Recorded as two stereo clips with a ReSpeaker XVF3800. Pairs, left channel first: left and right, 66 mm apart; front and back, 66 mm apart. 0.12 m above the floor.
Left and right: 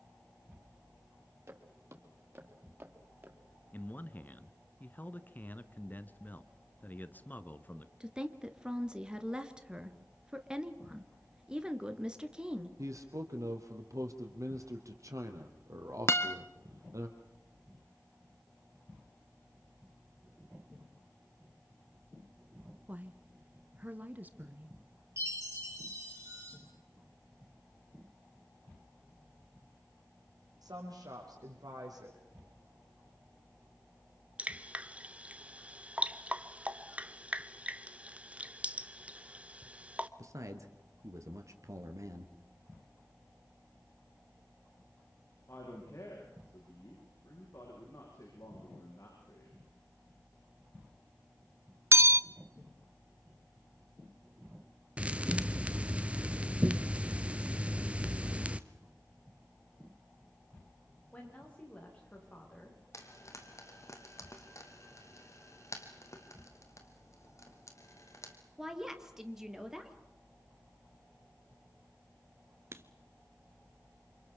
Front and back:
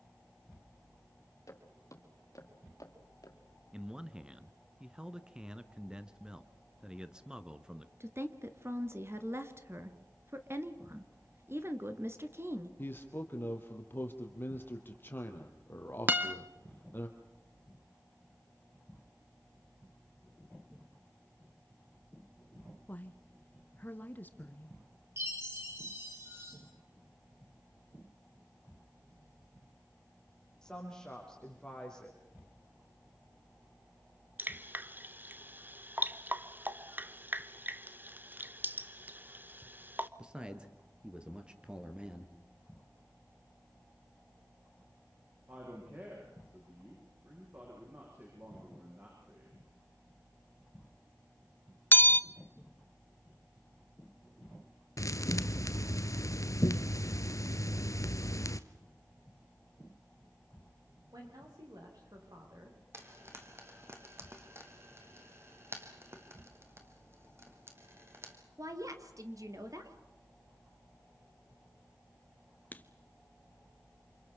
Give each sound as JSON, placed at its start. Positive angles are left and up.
{"t": 1.5, "sound": "footsteps", "azimuth_deg": -40, "distance_m": 5.0}
{"t": 3.7, "sound": "a man speaking", "azimuth_deg": 115, "distance_m": 1.3}
{"t": 8.0, "sound": "a woman speaking", "azimuth_deg": -160, "distance_m": 2.0}
{"t": 12.8, "sound": "a man speaking", "azimuth_deg": -55, "distance_m": 3.5}
{"t": 16.1, "sound": "a guitar", "azimuth_deg": 130, "distance_m": 1.2}
{"t": 22.9, "sound": "a woman speaking", "azimuth_deg": -45, "distance_m": 1.3}
{"t": 25.2, "sound": "a chime", "azimuth_deg": -130, "distance_m": 7.0}
{"t": 30.6, "sound": "a woman speaking", "azimuth_deg": -80, "distance_m": 6.0}
{"t": 34.4, "sound": "dripping", "azimuth_deg": -145, "distance_m": 1.0}
{"t": 40.2, "sound": "a man speaking", "azimuth_deg": -110, "distance_m": 3.0}
{"t": 45.5, "sound": "a man speaking", "azimuth_deg": 130, "distance_m": 8.5}
{"t": 51.9, "sound": "a bell", "azimuth_deg": -55, "distance_m": 0.5}
{"t": 55.0, "sound": "a thud", "azimuth_deg": -20, "distance_m": 1.1}
{"t": 61.1, "sound": "a woman speaking", "azimuth_deg": 160, "distance_m": 9.5}
{"t": 62.9, "sound": "frying", "azimuth_deg": 130, "distance_m": 3.5}
{"t": 68.6, "sound": "a woman speaking", "azimuth_deg": -170, "distance_m": 3.0}
{"t": 72.7, "sound": "writing", "azimuth_deg": -55, "distance_m": 1.3}